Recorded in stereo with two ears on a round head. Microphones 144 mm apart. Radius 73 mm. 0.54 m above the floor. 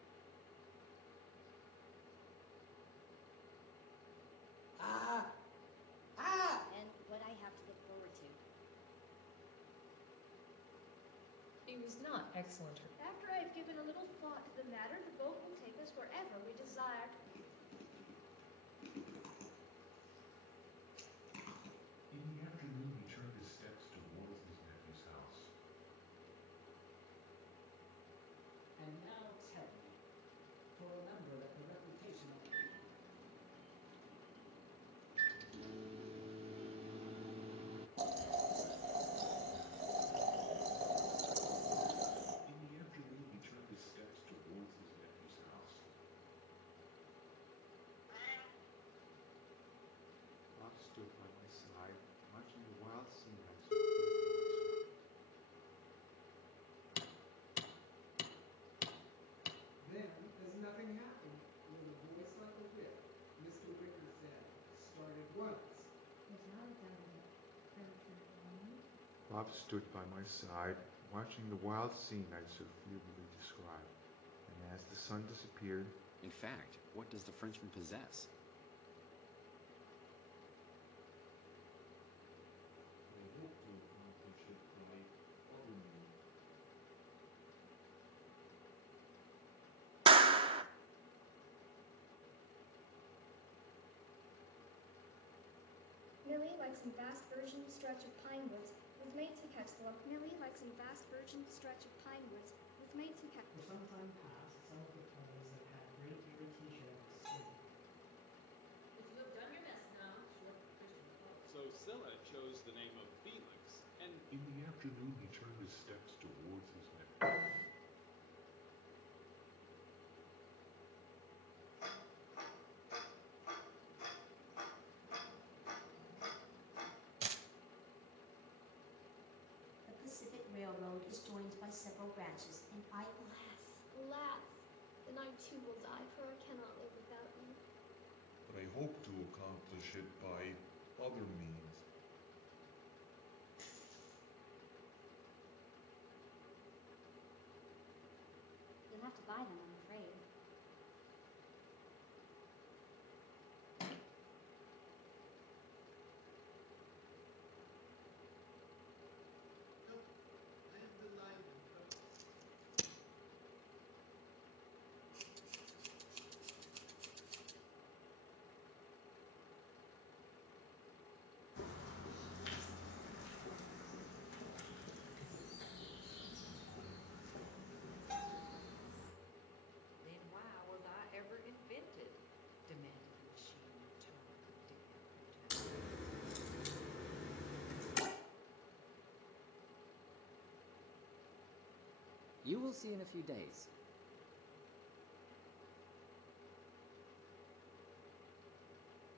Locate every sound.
4.8 s a scream: 35° left (ahead or behind), 2 m; by 6.6 s 5° right (ahead or behind), 3 m
6.7 s a woman speaking: 45° left (ahead or behind), 1.1 m
11.7 s a woman speaking: 40° left (ahead or behind), 2 m
13.0 s a woman speaking: 50° left (ahead or behind), 2.5 m
17.3 s chewing: 30° left (ahead or behind), 3.5 m
22.1 s a man speaking: 65° left (ahead or behind), 4 m
28.8 s a man speaking: 60° left (ahead or behind), 3 m
32.5 s a microwave: 35° right (ahead or behind), 0.7 m
38.0 s boiling: 40° right (ahead or behind), 2 m
42.5 s a man speaking: 40° left (ahead or behind), 9 m
48.1 s a cat meowing: 25° left (ahead or behind), 0.9 m
50.6 s a man speaking: 30° left (ahead or behind), 1.5 m
53.7 s a phone ringing: 50° left (ahead or behind), 1.1 m
57.0 s hammering: 50° left (ahead or behind), 1.5 m
59.8 s a woman speaking: 65° left (ahead or behind), 5.5 m
66.3 s a woman speaking: centre (ahead or behind), 6 m
69.3 s a man speaking: 10° right (ahead or behind), 1.2 m
76.2 s a man speaking: 5° left (ahead or behind), 0.6 m
83.1 s a man speaking: 50° left (ahead or behind), 8 m
90.1 s a clap: 30° right (ahead or behind), 0.7 m
96.2 s a woman speaking: 45° right (ahead or behind), 3 m
100.0 s a woman speaking: 60° left (ahead or behind), 1.2 m
103.5 s a man speaking: 5° left (ahead or behind), 5.5 m
107.2 s a bell: 5° right (ahead or behind), 7 m
109.0 s a woman speaking: 45° left (ahead or behind), 9.5 m
111.5 s a man speaking: 30° left (ahead or behind), 1.5 m
114.3 s a man speaking: 35° right (ahead or behind), 1.5 m
117.2 s a piano: 5° right (ahead or behind), 3 m
121.8 s ticking: 40° left (ahead or behind), 6 m
127.2 s a dropped coin: 40° right (ahead or behind), 1.0 m
129.9 s a woman speaking: centre (ahead or behind), 5 m
133.2 s a woman speaking: 30° left (ahead or behind), 2 m
138.5 s a man speaking: 60° left (ahead or behind), 1.8 m
143.6 s a dropped coin: 35° left (ahead or behind), 6 m
148.9 s a woman speaking: 25° left (ahead or behind), 1.5 m
153.8 s a thud: 35° left (ahead or behind), 1.5 m
159.8 s a man speaking: 65° left (ahead or behind), 8 m
161.9 s scissors: 20° right (ahead or behind), 0.8 m
165.2 s scissors: 35° right (ahead or behind), 1.4 m
171.6 s a bird: 75° left (ahead or behind), 4 m
178.1 s a bell: 5° left (ahead or behind), 5 m
180.0 s a woman speaking: 50° left (ahead or behind), 1.8 m
185.5 s a crack: 75° left (ahead or behind), 5.5 m
192.4 s a man speaking: 20° right (ahead or behind), 0.6 m